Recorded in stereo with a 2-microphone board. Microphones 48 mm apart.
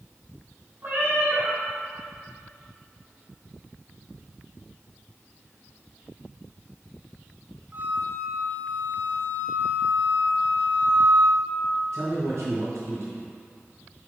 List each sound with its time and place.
0.8 s a cat meowing: 45° right (ahead or behind), 1.7 m
7.7 s a flute: 40° right (ahead or behind), 1.0 m
11.9 s a man speaking: 80° right, 2.5 m